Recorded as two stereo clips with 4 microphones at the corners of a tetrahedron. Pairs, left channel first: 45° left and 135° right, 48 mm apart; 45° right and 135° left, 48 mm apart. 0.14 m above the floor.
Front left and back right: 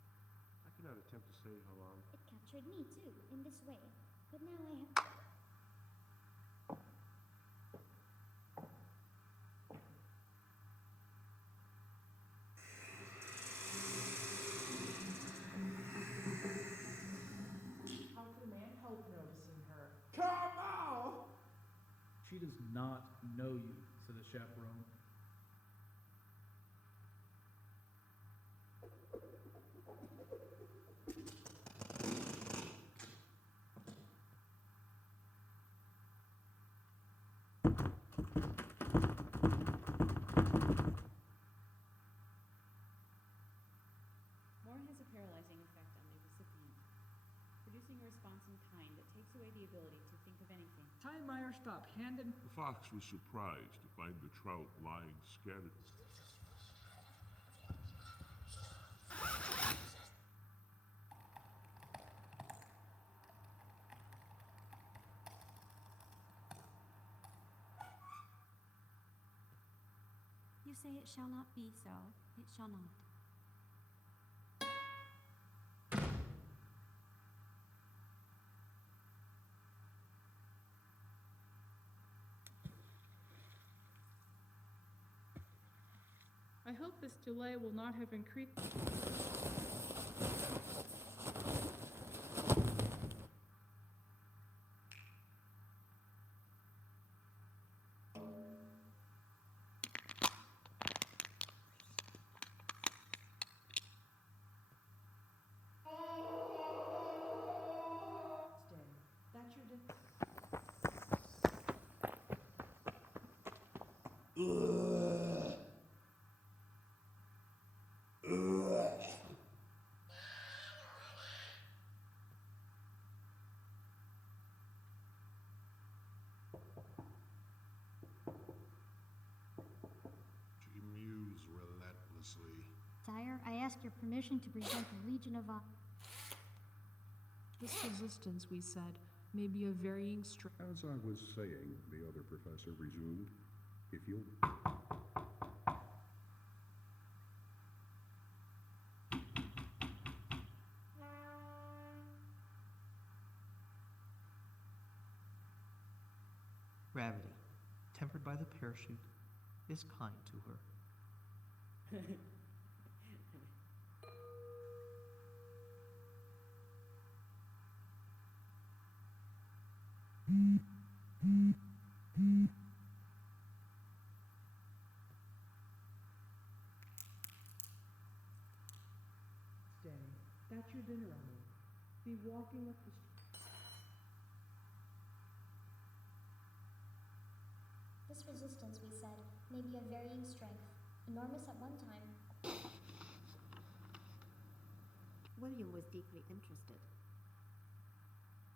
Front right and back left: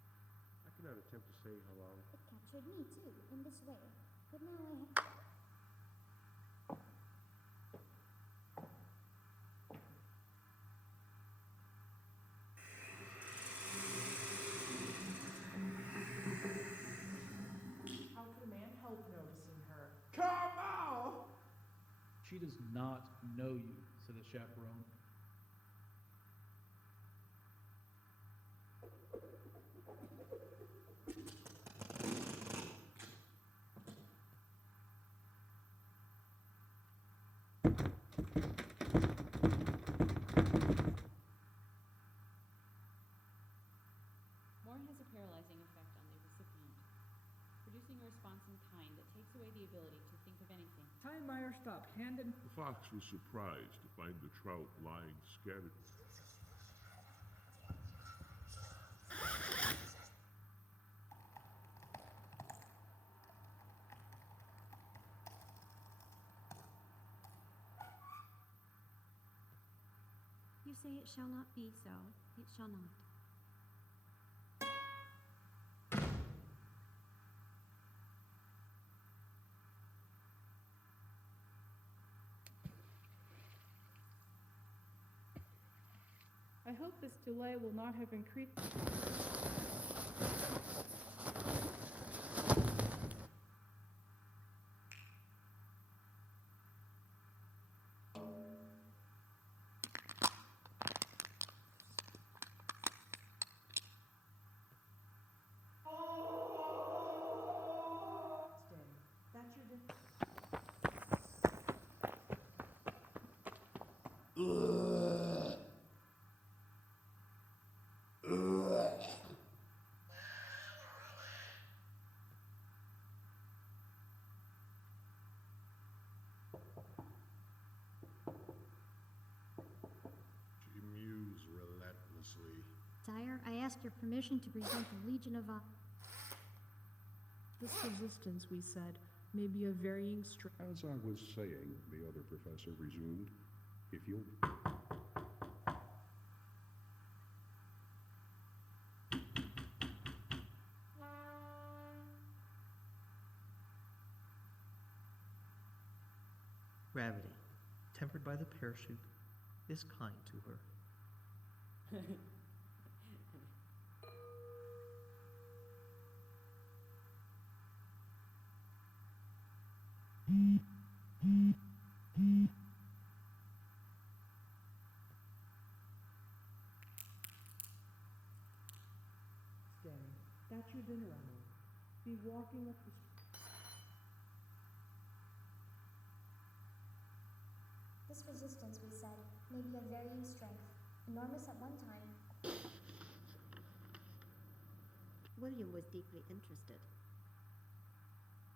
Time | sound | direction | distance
0.6 | a man speaking | 85° left | 1.4 m
2.1 | a woman speaking | 60° right | 4.5 m
5.0 | a clap | 150° left | 1.0 m
6.7 | footsteps | 100° right | 1.7 m
12.6 | a hiss | 165° right | 9 m
18.1 | a woman speaking | 140° right | 9 m
20.1 | a shout | 160° right | 5 m
22.2 | a man speaking | 70° left | 2 m
28.8 | a whoosh | 100° left | 9.5 m
31.3 | tape being pulled | 120° left | 7 m
37.6 | a rattle | 60° left | 0.6 m
44.6 | a woman speaking | 165° right | 3.5 m
51.0 | a man speaking | 60° right | 2 m
52.4 | a man speaking | 120° left | 1.2 m
55.8 | whispering | 130° left | 5 m
59.1 | a zipper | straight ahead | 0.6 m
61.1 | typing on a keyboard | 60° right | 6 m
67.7 | a squeak | 35° right | 3 m
70.7 | a woman speaking | 45° right | 1.1 m
74.6 | a guitar | 145° left | 4 m
75.9 | a door slam | 85° right | 8 m
82.5 | a splash | 170° right | 0.6 m
86.7 | a woman speaking | 135° left | 1.9 m
88.6 | crumpling | 165° right | 1.2 m
94.9 | a finger snap | straight behind | 5.5 m
98.2 | a snare drum | 135° right | 3 m
99.8 | crushing | 110° left | 0.8 m
105.8 | a scream | 140° left | 3.5 m
108.6 | a woman speaking | 150° left | 6 m
109.9 | running footsteps | 35° left | 1.7 m
114.4 | a scream | 105° right | 4 m
120.1 | a shout | 145° left | 5.5 m
126.5 | knocking | 155° right | 2.5 m
130.6 | a man speaking | 35° right | 1.7 m
133.0 | a woman speaking | 25° left | 1.2 m
134.6 | keys jangling | 135° left | 3 m
137.6 | a woman speaking | 25° right | 1.2 m
140.6 | a man speaking | 60° left | 2 m
144.4 | knocking | 15° left | 1.0 m
150.9 | a trumpet | 165° right | 3.5 m
156.9 | a man speaking | 90° right | 1.2 m
161.9 | laughter | 175° right | 4 m
164.0 | a clink | 80° right | 7 m
170.3 | a phone buzzing | 105° right | 0.8 m
176.8 | a crack | 85° left | 4 m
179.7 | a woman speaking | 75° right | 3 m
183.2 | cutlery clinking | 165° right | 3 m
188.1 | a woman speaking | 60° right | 6 m
192.4 | typing on a keyboard | 170° left | 0.6 m
195.4 | a woman speaking | 170° right | 1.5 m